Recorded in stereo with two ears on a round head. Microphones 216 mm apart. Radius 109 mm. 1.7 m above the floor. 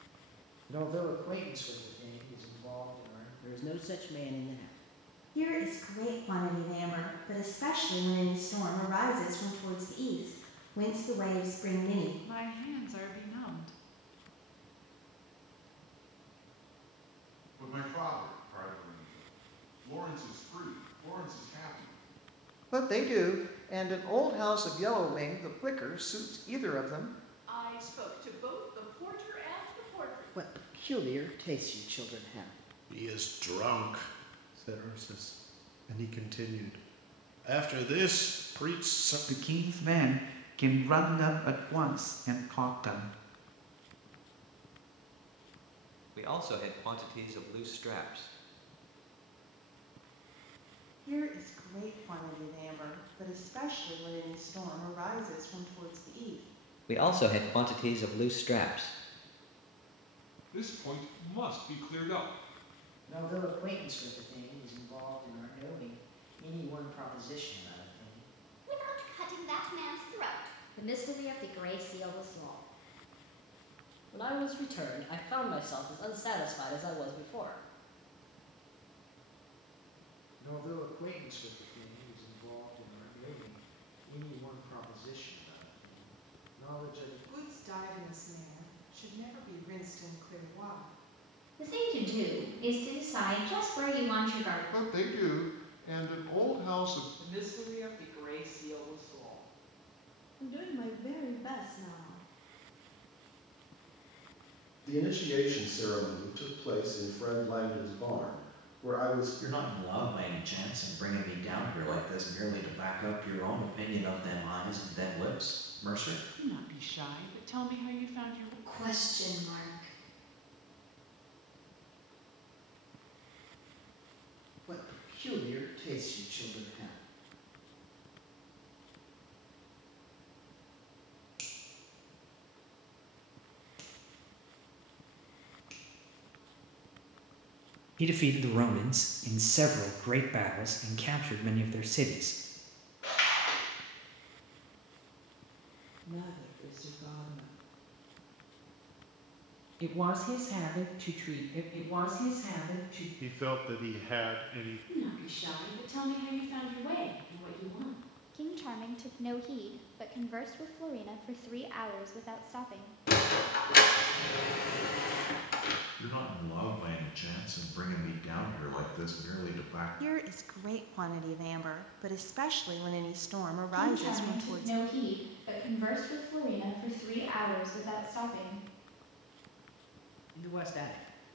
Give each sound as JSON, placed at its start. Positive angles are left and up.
{"t": 0.7, "sound": "a man speaking", "side_deg": -25, "distance_m": 0.7}
{"t": 3.4, "sound": "a man speaking", "side_deg": 30, "distance_m": 0.5}
{"t": 5.3, "sound": "a woman speaking", "side_deg": 40, "distance_m": 0.9}
{"t": 12.2, "sound": "a woman speaking", "side_deg": 60, "distance_m": 0.8}
{"t": 17.6, "sound": "a man speaking", "side_deg": -75, "distance_m": 3.5}
{"t": 22.7, "sound": "a man speaking", "side_deg": 0, "distance_m": 0.8}
{"t": 27.5, "sound": "a woman speaking", "side_deg": -40, "distance_m": 1.4}
{"t": 30.4, "sound": "a man speaking", "side_deg": -5, "distance_m": 0.6}
{"t": 32.9, "sound": "a man speaking", "side_deg": -40, "distance_m": 0.7}
{"t": 39.3, "sound": "a man speaking", "side_deg": -85, "distance_m": 0.8}
{"t": 46.2, "sound": "a man speaking", "side_deg": -70, "distance_m": 0.8}
{"t": 51.1, "sound": "a woman speaking", "side_deg": -10, "distance_m": 1.5}
{"t": 56.9, "sound": "a man speaking", "side_deg": 30, "distance_m": 0.6}
{"t": 60.5, "sound": "a man speaking", "side_deg": 80, "distance_m": 0.8}
{"t": 63.1, "sound": "a man speaking", "side_deg": -10, "distance_m": 4.0}
{"t": 68.7, "sound": "a woman speaking", "side_deg": -25, "distance_m": 1.1}
{"t": 70.8, "sound": "a woman speaking", "side_deg": 40, "distance_m": 0.7}
{"t": 74.1, "sound": "a man speaking", "side_deg": 20, "distance_m": 1.0}
{"t": 80.4, "sound": "a man speaking", "side_deg": 50, "distance_m": 1.2}
{"t": 87.3, "sound": "a woman speaking", "side_deg": -55, "distance_m": 2.0}
{"t": 91.6, "sound": "a woman speaking", "side_deg": -20, "distance_m": 3.5}
{"t": 94.7, "sound": "a man speaking", "side_deg": 85, "distance_m": 0.9}
{"t": 97.2, "sound": "a woman speaking", "side_deg": -10, "distance_m": 2.5}
{"t": 100.4, "sound": "a woman speaking", "side_deg": 15, "distance_m": 0.9}
{"t": 104.8, "sound": "a man speaking", "side_deg": 15, "distance_m": 2.5}
{"t": 109.4, "sound": "a man speaking", "side_deg": -55, "distance_m": 2.0}
{"t": 116.4, "sound": "a woman speaking", "side_deg": -80, "distance_m": 0.9}
{"t": 118.7, "sound": "a woman speaking", "side_deg": -50, "distance_m": 3.5}
{"t": 124.7, "sound": "a man speaking", "side_deg": 5, "distance_m": 1.8}
{"t": 131.4, "sound": "a finger snap", "side_deg": 0, "distance_m": 1.0}
{"t": 138.0, "sound": "a man speaking", "side_deg": -25, "distance_m": 0.6}
{"t": 143.0, "sound": "a splash", "side_deg": 45, "distance_m": 1.3}
{"t": 146.1, "sound": "a woman speaking", "side_deg": -30, "distance_m": 1.3}
{"t": 149.8, "sound": "a woman speaking", "side_deg": -20, "distance_m": 1.0}
{"t": 151.7, "sound": "a woman speaking", "side_deg": 60, "distance_m": 2.5}
{"t": 153.2, "sound": "a man speaking", "side_deg": -10, "distance_m": 0.6}
{"t": 154.9, "sound": "a woman speaking", "side_deg": 40, "distance_m": 2.5}
{"t": 158.3, "sound": "a woman speaking", "side_deg": 0, "distance_m": 0.6}
{"t": 163.1, "sound": "a sliding door", "side_deg": 35, "distance_m": 0.6}
{"t": 166.0, "sound": "a man speaking", "side_deg": 60, "distance_m": 1.1}
{"t": 170.0, "sound": "a woman speaking", "side_deg": -60, "distance_m": 0.5}
{"t": 173.7, "sound": "a woman speaking", "side_deg": 85, "distance_m": 1.9}
{"t": 180.3, "sound": "a man speaking", "side_deg": 50, "distance_m": 0.8}